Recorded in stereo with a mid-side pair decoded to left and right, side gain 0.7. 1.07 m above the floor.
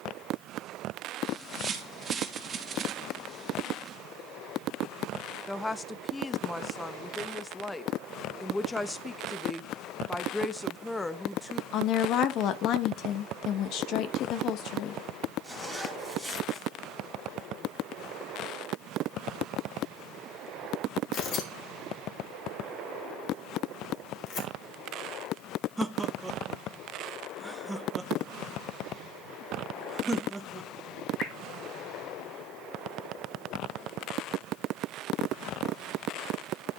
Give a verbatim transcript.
Thou hast appeased my son within this light, in which I speak to thee, by grace of her who too... On their arrival at Lymington, they went straight to the hostelry.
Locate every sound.
1.2 s a bird: 30° right, 1.6 m
5.5 s a woman speaking: 10° left, 0.8 m
11.7 s a woman speaking: 55° left, 1.3 m
15.4 s a zipper: 5° right, 3 m
21.1 s tearing paper: 50° left, 3.5 m
25.8 s laughter: 15° right, 1.1 m
31.2 s dripping: 60° left, 4 m